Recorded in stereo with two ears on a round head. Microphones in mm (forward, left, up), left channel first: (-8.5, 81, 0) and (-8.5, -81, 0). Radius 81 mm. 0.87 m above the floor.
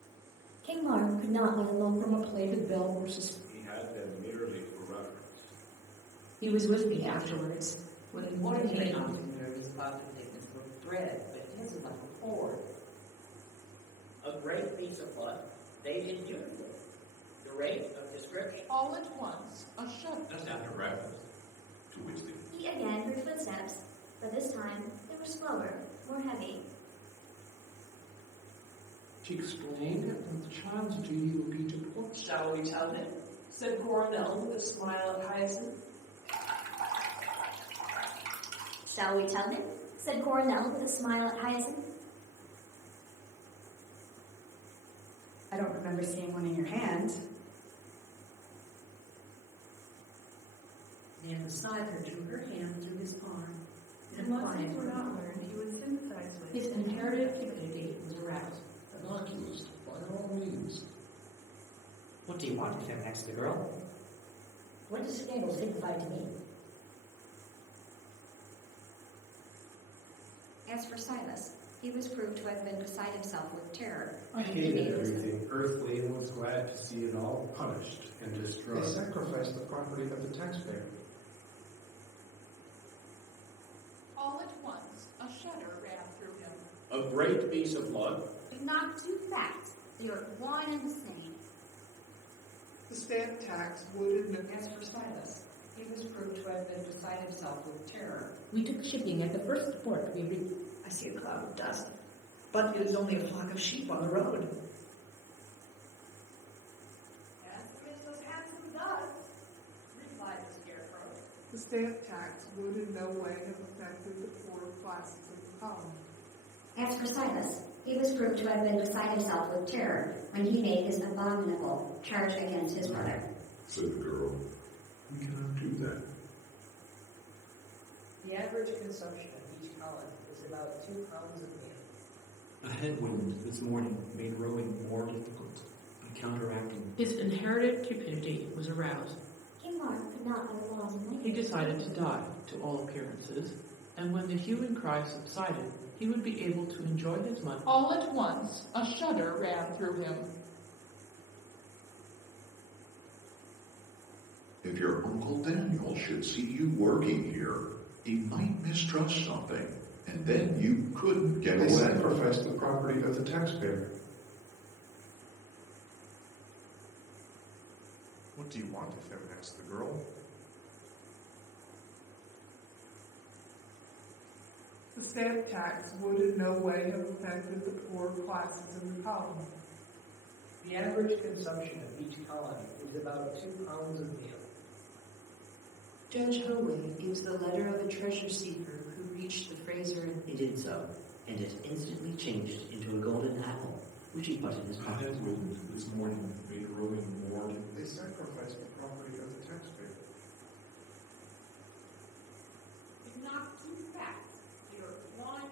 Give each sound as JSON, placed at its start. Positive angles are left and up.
{"t": 0.6, "sound": "a woman speaking", "side_deg": -40, "distance_m": 0.7}
{"t": 2.0, "sound": "a woman speaking", "side_deg": -50, "distance_m": 0.6}
{"t": 3.5, "sound": "a man speaking", "side_deg": 10, "distance_m": 0.7}
{"t": 6.4, "sound": "a woman speaking", "side_deg": 15, "distance_m": 1.2}
{"t": 8.3, "sound": "a woman speaking", "side_deg": 60, "distance_m": 1.0}
{"t": 14.2, "sound": "a man speaking", "side_deg": 55, "distance_m": 1.4}
{"t": 18.7, "sound": "a woman speaking", "side_deg": -20, "distance_m": 0.6}
{"t": 20.3, "sound": "a man speaking", "side_deg": 70, "distance_m": 1.1}
{"t": 22.5, "sound": "a woman speaking", "side_deg": -70, "distance_m": 1.0}
{"t": 29.2, "sound": "a woman speaking", "side_deg": -60, "distance_m": 0.9}
{"t": 32.1, "sound": "a woman speaking", "side_deg": 50, "distance_m": 1.6}
{"t": 36.2, "sound": "dripping", "side_deg": -50, "distance_m": 1.0}
{"t": 38.9, "sound": "a woman speaking", "side_deg": -10, "distance_m": 0.7}
{"t": 45.5, "sound": "a woman speaking", "side_deg": 0, "distance_m": 0.8}
{"t": 51.1, "sound": "a woman speaking", "side_deg": 60, "distance_m": 1.6}
{"t": 54.1, "sound": "a woman speaking", "side_deg": 10, "distance_m": 0.7}
{"t": 56.5, "sound": "a woman speaking", "side_deg": 20, "distance_m": 1.4}
{"t": 58.9, "sound": "a man speaking", "side_deg": 25, "distance_m": 1.0}
{"t": 62.3, "sound": "a man speaking", "side_deg": 30, "distance_m": 0.7}
{"t": 64.9, "sound": "a man speaking", "side_deg": -20, "distance_m": 0.9}
{"t": 70.7, "sound": "a woman speaking", "side_deg": -50, "distance_m": 0.7}
{"t": 74.3, "sound": "a man speaking", "side_deg": -10, "distance_m": 1.6}
{"t": 78.7, "sound": "a man speaking", "side_deg": -25, "distance_m": 0.8}
{"t": 84.2, "sound": "a woman speaking", "side_deg": -40, "distance_m": 0.6}
{"t": 86.9, "sound": "a man speaking", "side_deg": -25, "distance_m": 1.0}
{"t": 88.5, "sound": "a woman speaking", "side_deg": 20, "distance_m": 0.6}
{"t": 92.9, "sound": "a woman speaking", "side_deg": 40, "distance_m": 0.7}
{"t": 94.5, "sound": "a woman speaking", "side_deg": 55, "distance_m": 1.3}
{"t": 98.5, "sound": "a woman speaking", "side_deg": 25, "distance_m": 0.6}
{"t": 100.8, "sound": "a man speaking", "side_deg": 35, "distance_m": 0.8}
{"t": 107.4, "sound": "a woman speaking", "side_deg": 40, "distance_m": 1.2}
{"t": 111.5, "sound": "a woman speaking", "side_deg": -15, "distance_m": 0.7}
{"t": 116.8, "sound": "a woman speaking", "side_deg": 65, "distance_m": 1.7}
{"t": 122.8, "sound": "a man speaking", "side_deg": 55, "distance_m": 1.2}
{"t": 128.2, "sound": "a man speaking", "side_deg": -20, "distance_m": 0.9}
{"t": 132.6, "sound": "a man speaking", "side_deg": 45, "distance_m": 0.8}
{"t": 137.0, "sound": "a woman speaking", "side_deg": 65, "distance_m": 0.6}
{"t": 139.6, "sound": "a woman speaking", "side_deg": -35, "distance_m": 1.1}
{"t": 141.2, "sound": "a woman speaking", "side_deg": 5, "distance_m": 0.8}
{"t": 147.7, "sound": "a woman speaking", "side_deg": 25, "distance_m": 0.5}
{"t": 154.6, "sound": "a man speaking", "side_deg": -50, "distance_m": 0.9}
{"t": 161.6, "sound": "a man speaking", "side_deg": -45, "distance_m": 1.0}
{"t": 168.4, "sound": "a man speaking", "side_deg": 5, "distance_m": 0.5}
{"t": 175.0, "sound": "a woman speaking", "side_deg": 10, "distance_m": 0.8}
{"t": 180.6, "sound": "a man speaking", "side_deg": 5, "distance_m": 1.3}
{"t": 186.1, "sound": "a woman speaking", "side_deg": -45, "distance_m": 1.0}
{"t": 190.3, "sound": "a man speaking", "side_deg": -45, "distance_m": 1.0}
{"t": 194.8, "sound": "a man speaking", "side_deg": 70, "distance_m": 1.8}
{"t": 197.7, "sound": "a man speaking", "side_deg": 50, "distance_m": 1.1}
{"t": 203.1, "sound": "a woman speaking", "side_deg": 55, "distance_m": 0.9}